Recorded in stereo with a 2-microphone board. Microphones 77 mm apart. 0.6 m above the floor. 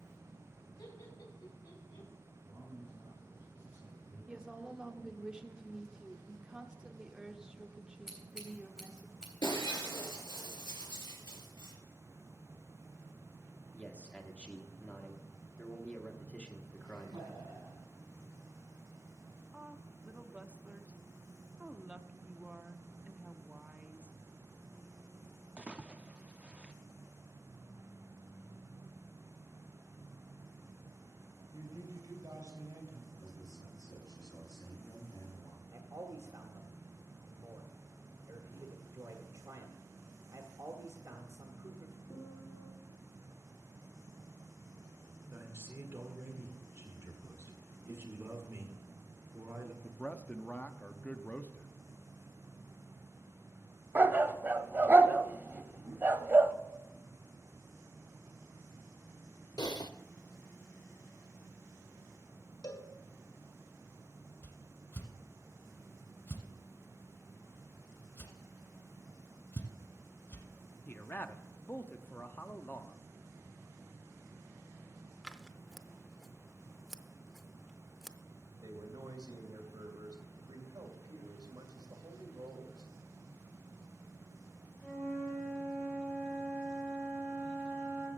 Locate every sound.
0.8 s laughter: 75° left (ahead or behind), 5.5 m
2.4 s a man speaking: 20° right (ahead or behind), 4.5 m
4.3 s a woman speaking: 10° right (ahead or behind), 1.1 m
8.1 s scissors: 5° right (ahead or behind), 3.5 m
9.4 s breaking glass: 85° left, 5.5 m
13.7 s a man speaking: 15° left (ahead or behind), 1.5 m
16.8 s laughter: 80° right, 4.5 m
19.5 s a woman speaking: 20° right (ahead or behind), 0.7 m
25.6 s a splash: 15° right (ahead or behind), 0.5 m
31.5 s a man speaking: 65° right (ahead or behind), 2.5 m
33.2 s a man speaking: 80° left, 5 m
35.7 s a man speaking: 60° right (ahead or behind), 1.6 m
42.1 s a piano: 75° left (ahead or behind), 4 m
45.2 s a man speaking: 35° right (ahead or behind), 2 m
49.8 s a man speaking: 20° left (ahead or behind), 0.5 m
54.0 s a dog barking: 25° right (ahead or behind), 0.6 m
59.6 s typing on a keyboard: 65° left (ahead or behind), 0.6 m
62.6 s a cowbell: 65° left (ahead or behind), 1.7 m
64.4 s a whoosh: 30° left (ahead or behind), 1.9 m
70.9 s a man speaking: 25° left (ahead or behind), 0.6 m
75.2 s scissors: centre (ahead or behind), 0.5 m
78.6 s a man speaking: 75° right (ahead or behind), 2.5 m
84.8 s a flute: 25° left (ahead or behind), 4.5 m